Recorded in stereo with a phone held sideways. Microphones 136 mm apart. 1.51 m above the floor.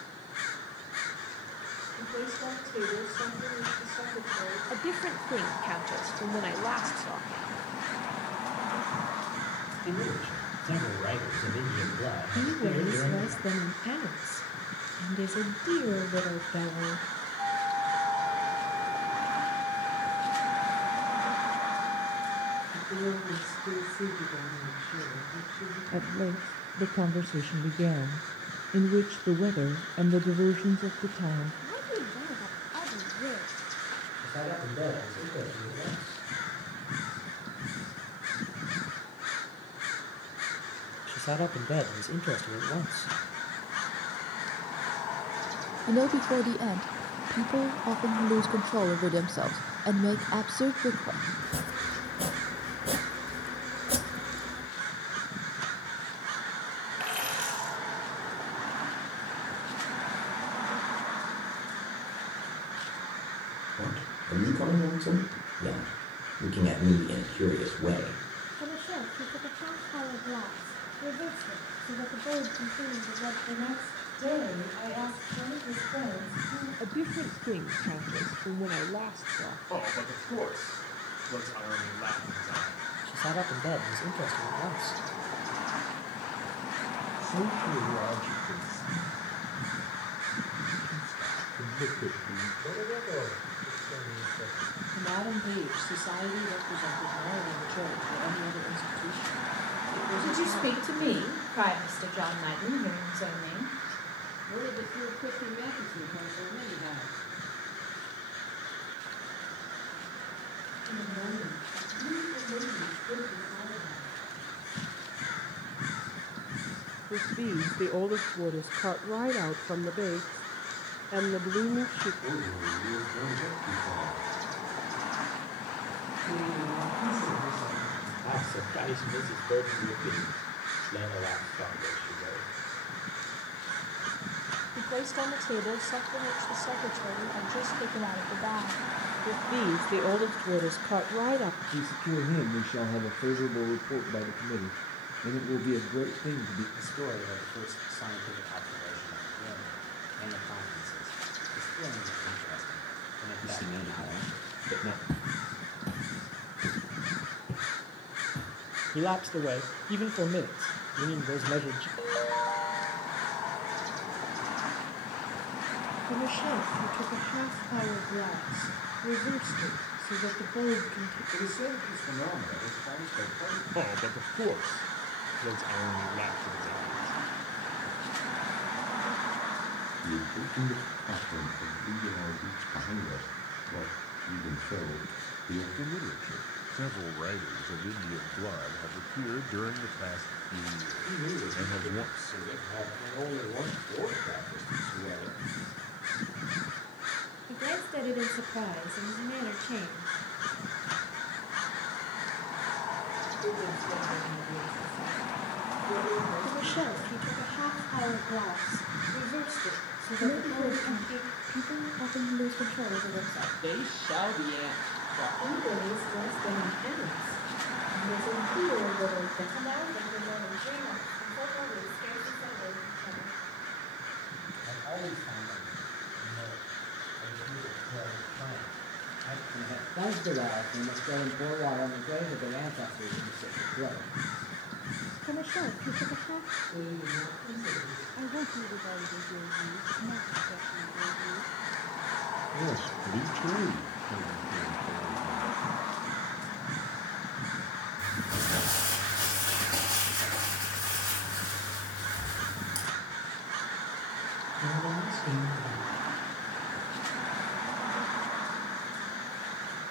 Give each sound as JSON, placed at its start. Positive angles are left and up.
{"t": 2.0, "sound": "a woman speaking", "side_deg": -75, "distance_m": 7.0}
{"t": 4.7, "sound": "a woman speaking", "side_deg": -5, "distance_m": 0.9}
{"t": 9.8, "sound": "a man speaking", "side_deg": 60, "distance_m": 5.5}
{"t": 12.3, "sound": "a woman speaking", "side_deg": 50, "distance_m": 1.8}
{"t": 17.4, "sound": "a flute", "side_deg": -10, "distance_m": 2.5}
{"t": 22.7, "sound": "a woman speaking", "side_deg": -10, "distance_m": 5.5}
{"t": 25.9, "sound": "a woman speaking", "side_deg": -65, "distance_m": 0.8}
{"t": 31.6, "sound": "a woman speaking", "side_deg": 30, "distance_m": 1.9}
{"t": 34.1, "sound": "a man speaking", "side_deg": -90, "distance_m": 7.5}
{"t": 41.1, "sound": "a man speaking", "side_deg": 55, "distance_m": 1.2}
{"t": 45.9, "sound": "a woman speaking", "side_deg": -30, "distance_m": 0.6}
{"t": 51.4, "sound": "chopping", "side_deg": -45, "distance_m": 1.5}
{"t": 57.0, "sound": "a dropped coin", "side_deg": -80, "distance_m": 8.5}
{"t": 63.8, "sound": "a man speaking", "side_deg": -50, "distance_m": 5.5}
{"t": 68.6, "sound": "a woman speaking", "side_deg": -15, "distance_m": 2.5}
{"t": 73.5, "sound": "a woman speaking", "side_deg": -45, "distance_m": 9.5}
{"t": 76.8, "sound": "a woman speaking", "side_deg": -65, "distance_m": 0.6}
{"t": 79.7, "sound": "a man speaking", "side_deg": 25, "distance_m": 3.0}
{"t": 83.0, "sound": "a man speaking", "side_deg": 40, "distance_m": 1.7}
{"t": 87.2, "sound": "a man speaking", "side_deg": 55, "distance_m": 1.7}
{"t": 92.6, "sound": "a man speaking", "side_deg": 10, "distance_m": 6.0}
{"t": 94.9, "sound": "a woman speaking", "side_deg": -40, "distance_m": 2.5}
{"t": 100.2, "sound": "a woman speaking", "side_deg": -25, "distance_m": 4.5}
{"t": 104.5, "sound": "a man speaking", "side_deg": -70, "distance_m": 4.0}
{"t": 110.9, "sound": "a woman speaking", "side_deg": -35, "distance_m": 10.0}
{"t": 117.1, "sound": "a woman speaking", "side_deg": -15, "distance_m": 0.7}
{"t": 122.2, "sound": "a man speaking", "side_deg": -55, "distance_m": 4.5}
{"t": 126.2, "sound": "a woman speaking", "side_deg": -75, "distance_m": 8.5}
{"t": 128.2, "sound": "a man speaking", "side_deg": 80, "distance_m": 5.0}
{"t": 134.8, "sound": "a woman speaking", "side_deg": -25, "distance_m": 1.7}
{"t": 139.2, "sound": "a woman speaking", "side_deg": -45, "distance_m": 1.0}
{"t": 141.6, "sound": "a man speaking", "side_deg": 65, "distance_m": 1.5}
{"t": 146.8, "sound": "a man speaking", "side_deg": 25, "distance_m": 4.0}
{"t": 153.4, "sound": "a man speaking", "side_deg": 75, "distance_m": 2.5}
{"t": 155.1, "sound": "footsteps", "side_deg": 35, "distance_m": 2.0}
{"t": 158.9, "sound": "a man speaking", "side_deg": -10, "distance_m": 1.4}
{"t": 162.0, "sound": "a ringtone", "side_deg": 25, "distance_m": 2.0}
{"t": 166.1, "sound": "a woman speaking", "side_deg": 85, "distance_m": 2.5}
{"t": 171.3, "sound": "a man speaking", "side_deg": 85, "distance_m": 3.5}
{"t": 173.8, "sound": "a man speaking", "side_deg": -70, "distance_m": 0.9}
{"t": 180.0, "sound": "a man speaking", "side_deg": 55, "distance_m": 3.0}
{"t": 185.8, "sound": "a man speaking", "side_deg": 20, "distance_m": 0.9}
{"t": 191.1, "sound": "a man speaking", "side_deg": 55, "distance_m": 4.0}
{"t": 197.5, "sound": "a woman speaking", "side_deg": -70, "distance_m": 2.5}
{"t": 203.4, "sound": "a woman speaking", "side_deg": 45, "distance_m": 5.0}
{"t": 206.4, "sound": "a woman speaking", "side_deg": 55, "distance_m": 4.5}
{"t": 210.2, "sound": "a woman speaking", "side_deg": -70, "distance_m": 3.0}
{"t": 213.6, "sound": "a woman speaking", "side_deg": -40, "distance_m": 2.0}
{"t": 215.4, "sound": "a woman speaking", "side_deg": 5, "distance_m": 5.0}
{"t": 219.5, "sound": "a woman speaking", "side_deg": -50, "distance_m": 8.5}
{"t": 224.7, "sound": "a man speaking", "side_deg": -30, "distance_m": 9.5}
{"t": 229.5, "sound": "a man speaking", "side_deg": -80, "distance_m": 2.5}
{"t": 235.3, "sound": "a woman speaking", "side_deg": 65, "distance_m": 1.0}
{"t": 236.7, "sound": "a woman speaking", "side_deg": -60, "distance_m": 7.0}
{"t": 238.2, "sound": "a woman speaking", "side_deg": -75, "distance_m": 0.9}
{"t": 242.5, "sound": "a man speaking", "side_deg": 55, "distance_m": 2.0}
{"t": 248.0, "sound": "crumpling", "side_deg": -30, "distance_m": 8.0}
{"t": 254.6, "sound": "a man speaking", "side_deg": -85, "distance_m": 8.5}